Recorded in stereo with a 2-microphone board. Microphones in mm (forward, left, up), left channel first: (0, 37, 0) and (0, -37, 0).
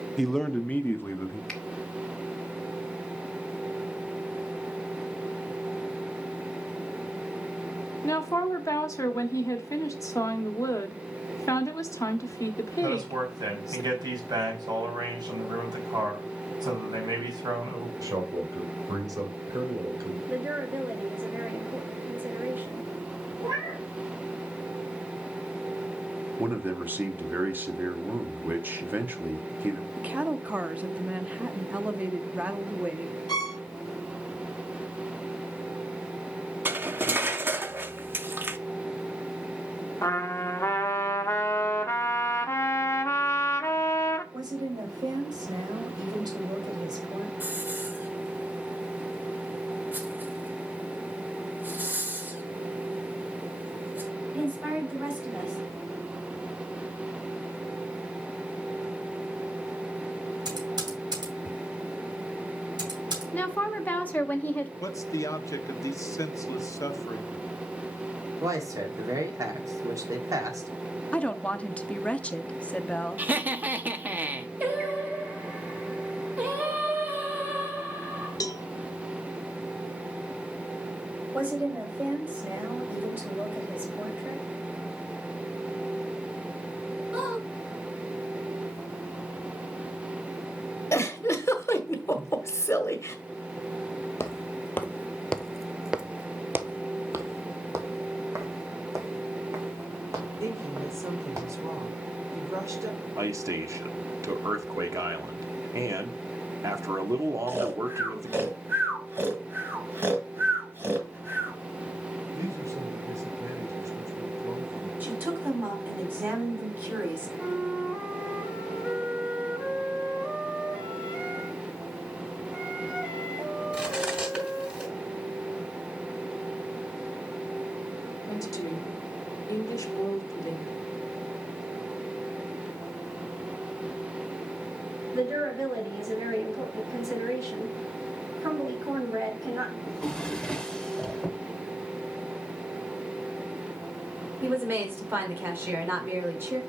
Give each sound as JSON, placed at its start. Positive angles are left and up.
{"t": 0.2, "sound": "a man speaking", "side_deg": 0, "distance_m": 0.8}
{"t": 1.5, "sound": "a finger snap", "side_deg": 10, "distance_m": 1.2}
{"t": 8.0, "sound": "a woman speaking", "side_deg": 45, "distance_m": 1.2}
{"t": 12.8, "sound": "a man speaking", "side_deg": -70, "distance_m": 4.0}
{"t": 18.0, "sound": "a man speaking", "side_deg": -60, "distance_m": 2.5}
{"t": 20.3, "sound": "a woman speaking", "side_deg": -25, "distance_m": 1.0}
{"t": 23.4, "sound": "a cat meowing", "side_deg": -75, "distance_m": 3.0}
{"t": 26.4, "sound": "a man speaking", "side_deg": -25, "distance_m": 0.9}
{"t": 30.0, "sound": "a woman speaking", "side_deg": -20, "distance_m": 0.7}
{"t": 33.3, "sound": "a violin", "side_deg": 70, "distance_m": 0.9}
{"t": 36.6, "sound": "cutlery clinking", "side_deg": -30, "distance_m": 0.5}
{"t": 40.0, "sound": "a trumpet", "side_deg": 35, "distance_m": 0.9}
{"t": 44.3, "sound": "a woman speaking", "side_deg": -75, "distance_m": 3.0}
{"t": 47.4, "sound": "a hiss", "side_deg": -25, "distance_m": 1.5}
{"t": 54.3, "sound": "a woman speaking", "side_deg": -25, "distance_m": 3.5}
{"t": 60.5, "sound": "typing on a keyboard", "side_deg": -80, "distance_m": 4.5}
{"t": 63.3, "sound": "a woman speaking", "side_deg": 25, "distance_m": 0.8}
{"t": 64.8, "sound": "a man speaking", "side_deg": 45, "distance_m": 0.7}
{"t": 68.4, "sound": "a man speaking", "side_deg": -50, "distance_m": 1.8}
{"t": 71.1, "sound": "a woman speaking", "side_deg": 15, "distance_m": 0.6}
{"t": 73.2, "sound": "laughter", "side_deg": -25, "distance_m": 0.8}
{"t": 74.6, "sound": "singing", "side_deg": -25, "distance_m": 2.0}
{"t": 78.4, "sound": "a cowbell", "side_deg": 55, "distance_m": 0.6}
{"t": 81.3, "sound": "a woman speaking", "side_deg": -25, "distance_m": 4.0}
{"t": 87.1, "sound": "a squeak", "side_deg": -20, "distance_m": 3.5}
{"t": 90.9, "sound": "a giggle", "side_deg": 40, "distance_m": 1.1}
{"t": 94.2, "sound": "footsteps", "side_deg": 35, "distance_m": 0.9}
{"t": 100.4, "sound": "a woman speaking", "side_deg": -45, "distance_m": 2.0}
{"t": 103.2, "sound": "a man speaking", "side_deg": -45, "distance_m": 1.0}
{"t": 107.5, "sound": "snoring", "side_deg": -30, "distance_m": 1.4}
{"t": 112.3, "sound": "a man speaking", "side_deg": -45, "distance_m": 2.5}
{"t": 115.0, "sound": "a woman speaking", "side_deg": -30, "distance_m": 3.5}
{"t": 117.4, "sound": "a flute", "side_deg": -15, "distance_m": 2.0}
{"t": 123.7, "sound": "cutlery clinking", "side_deg": -20, "distance_m": 3.0}
{"t": 128.3, "sound": "a woman speaking", "side_deg": 50, "distance_m": 1.4}
{"t": 135.1, "sound": "a woman speaking", "side_deg": -50, "distance_m": 3.5}
{"t": 139.9, "sound": "a drawer", "side_deg": 10, "distance_m": 0.7}
{"t": 144.4, "sound": "a woman speaking", "side_deg": -30, "distance_m": 2.5}